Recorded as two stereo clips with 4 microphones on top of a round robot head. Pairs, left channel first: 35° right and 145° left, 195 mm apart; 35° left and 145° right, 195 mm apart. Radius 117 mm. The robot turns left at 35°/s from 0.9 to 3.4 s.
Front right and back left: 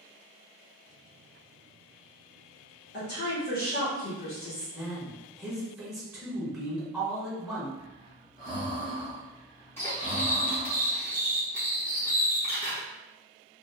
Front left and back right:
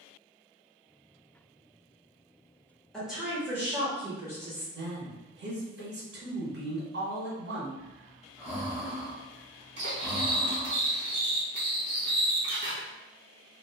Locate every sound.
2.9 s a woman speaking: 50° right, 1.8 m; by 4.7 s 65° right, 1.8 m
4.8 s a man speaking: 130° right, 1.8 m
7.8 s breathing: 60° right, 1.5 m
9.8 s cutlery clinking: 115° right, 1.8 m